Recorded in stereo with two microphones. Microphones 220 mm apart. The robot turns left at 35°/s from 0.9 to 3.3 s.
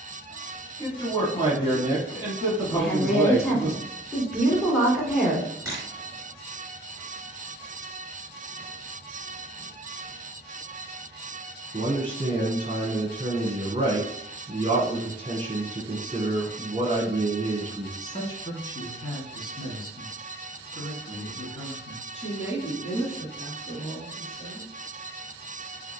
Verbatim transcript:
Get to work, my dear Nick, and get the puppy's legs. Henry his beautiful lock of hair. To understand time and eternity aright, we ought with attention to consider what idea it is we such virtue has dismissed. Directly it becomes me. She may be innocent after all, he says.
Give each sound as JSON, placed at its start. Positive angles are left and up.
{"t": 0.8, "sound": "a man speaking", "side_deg": 20, "distance_m": 1.3}
{"t": 2.7, "sound": "a woman speaking", "side_deg": 10, "distance_m": 2.0}
{"t": 5.7, "sound": "a camera shutter", "side_deg": -15, "distance_m": 1.8}
{"t": 11.7, "sound": "a man speaking", "side_deg": -25, "distance_m": 1.5}
{"t": 18.0, "sound": "a woman speaking", "side_deg": 20, "distance_m": 1.2}
{"t": 22.1, "sound": "a woman speaking", "side_deg": 35, "distance_m": 1.5}